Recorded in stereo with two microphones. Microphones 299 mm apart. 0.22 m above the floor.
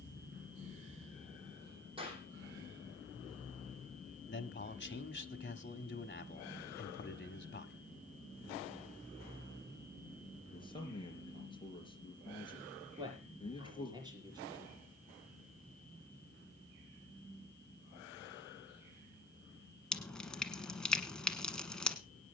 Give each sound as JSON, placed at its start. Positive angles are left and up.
{"t": 2.0, "sound": "a clap", "side_deg": -15, "distance_m": 8.0}
{"t": 4.3, "sound": "a man speaking", "side_deg": 35, "distance_m": 1.2}
{"t": 10.5, "sound": "a man speaking", "side_deg": 15, "distance_m": 4.0}
{"t": 13.0, "sound": "a man speaking", "side_deg": -15, "distance_m": 5.5}
{"t": 19.9, "sound": "dripping", "side_deg": 0, "distance_m": 1.4}